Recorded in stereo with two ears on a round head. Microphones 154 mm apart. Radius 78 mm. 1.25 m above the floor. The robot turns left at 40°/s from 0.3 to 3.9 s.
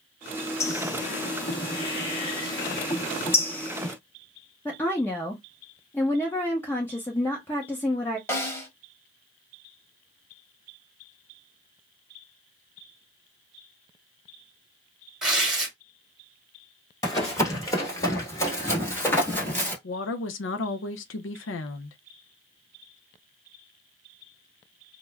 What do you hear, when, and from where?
0.6 s a bird: 20° left (ahead or behind), 0.7 m; by 4.0 s 5° left (ahead or behind), 0.7 m
4.7 s a woman speaking: 10° left (ahead or behind), 0.6 m
8.3 s a snare drum: 15° left (ahead or behind), 0.9 m
15.2 s tearing paper: 5° right (ahead or behind), 1.2 m
17.0 s running footsteps: 20° left (ahead or behind), 1.6 m; by 19.7 s 10° left (ahead or behind), 1.3 m
19.8 s a woman speaking: 75° left (ahead or behind), 0.6 m